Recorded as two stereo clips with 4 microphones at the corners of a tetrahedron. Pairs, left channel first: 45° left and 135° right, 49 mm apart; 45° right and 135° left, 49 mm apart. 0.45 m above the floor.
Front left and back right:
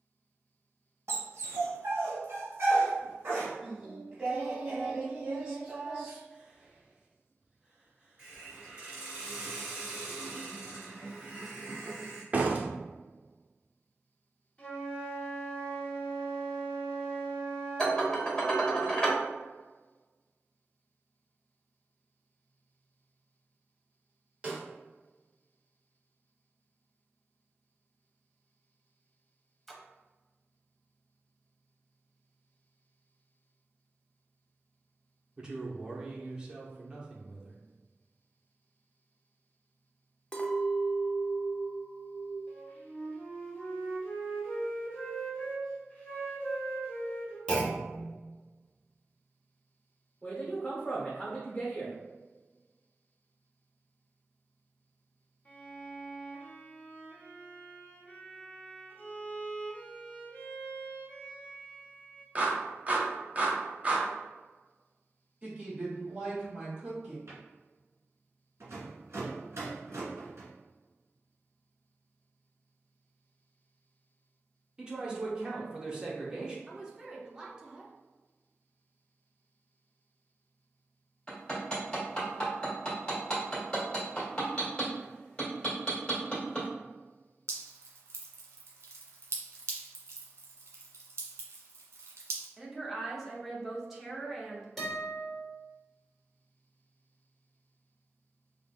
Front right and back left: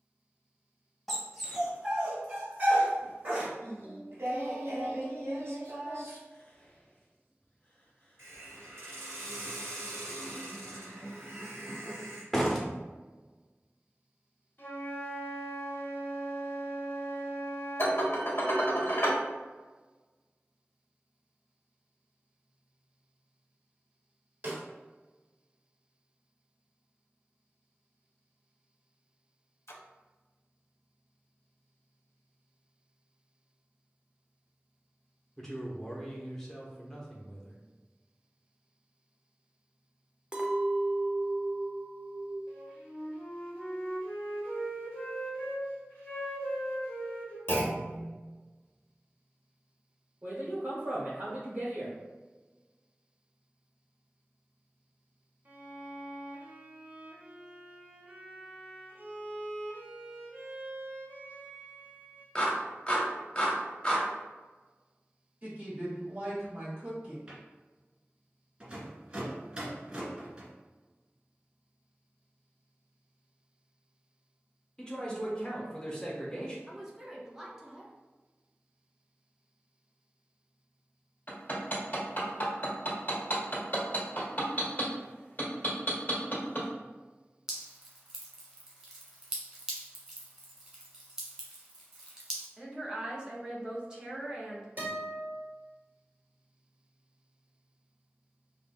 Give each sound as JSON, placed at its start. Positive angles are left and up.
{"t": 1.1, "sound": "a dog barking", "azimuth_deg": -140, "distance_m": 0.9}
{"t": 3.6, "sound": "singing", "azimuth_deg": 155, "distance_m": 1.1}
{"t": 6.3, "sound": "whispering", "azimuth_deg": -85, "distance_m": 1.0}
{"t": 8.2, "sound": "a hiss", "azimuth_deg": 165, "distance_m": 1.9}
{"t": 12.3, "sound": "a door slam", "azimuth_deg": -125, "distance_m": 0.6}
{"t": 14.6, "sound": "a flute", "azimuth_deg": -10, "distance_m": 1.0}
{"t": 17.8, "sound": "dishes clattering", "azimuth_deg": -25, "distance_m": 1.0}
{"t": 24.4, "sound": "a snare drum", "azimuth_deg": 165, "distance_m": 1.2}
{"t": 29.7, "sound": "a splash", "azimuth_deg": -40, "distance_m": 0.6}
{"t": 35.4, "sound": "a man speaking", "azimuth_deg": -105, "distance_m": 0.8}
{"t": 40.3, "sound": "a clink", "azimuth_deg": 90, "distance_m": 0.5}
{"t": 42.5, "sound": "a flute", "azimuth_deg": 10, "distance_m": 1.2}
{"t": 47.5, "sound": "a clunk", "azimuth_deg": -20, "distance_m": 0.8}
{"t": 50.2, "sound": "a man speaking", "azimuth_deg": 110, "distance_m": 1.1}
{"t": 55.5, "sound": "a violin", "azimuth_deg": 100, "distance_m": 0.7}
{"t": 62.4, "sound": "a clap", "azimuth_deg": -100, "distance_m": 0.9}
{"t": 65.4, "sound": "a woman speaking", "azimuth_deg": 180, "distance_m": 1.9}
{"t": 67.3, "sound": "a cupboard door", "azimuth_deg": -160, "distance_m": 1.7}
{"t": 68.6, "sound": "a rattle", "azimuth_deg": -160, "distance_m": 1.9}
{"t": 74.8, "sound": "a man speaking", "azimuth_deg": -90, "distance_m": 0.9}
{"t": 76.7, "sound": "a woman speaking", "azimuth_deg": -175, "distance_m": 0.7}
{"t": 81.3, "sound": "hammering", "azimuth_deg": -10, "distance_m": 1.5}
{"t": 87.5, "sound": "dripping", "azimuth_deg": -150, "distance_m": 1.3}
{"t": 92.6, "sound": "a woman speaking", "azimuth_deg": 155, "distance_m": 0.8}
{"t": 94.8, "sound": "a guitar", "azimuth_deg": 135, "distance_m": 1.6}